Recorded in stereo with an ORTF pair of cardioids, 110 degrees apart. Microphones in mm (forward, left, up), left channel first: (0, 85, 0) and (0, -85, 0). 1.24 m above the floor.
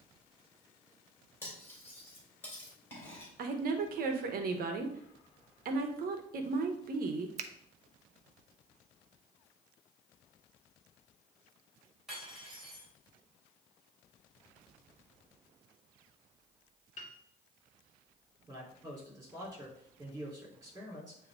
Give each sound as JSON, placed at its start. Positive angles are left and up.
{"t": 1.4, "sound": "cutlery clinking", "azimuth_deg": 15, "distance_m": 3.0}
{"t": 3.4, "sound": "a woman speaking", "azimuth_deg": -60, "distance_m": 1.2}
{"t": 7.4, "sound": "a finger snap", "azimuth_deg": -45, "distance_m": 0.6}
{"t": 12.1, "sound": "cutlery clinking", "azimuth_deg": 0, "distance_m": 3.5}
{"t": 17.0, "sound": "a piano", "azimuth_deg": 50, "distance_m": 1.2}
{"t": 18.5, "sound": "a man speaking", "azimuth_deg": -20, "distance_m": 4.0}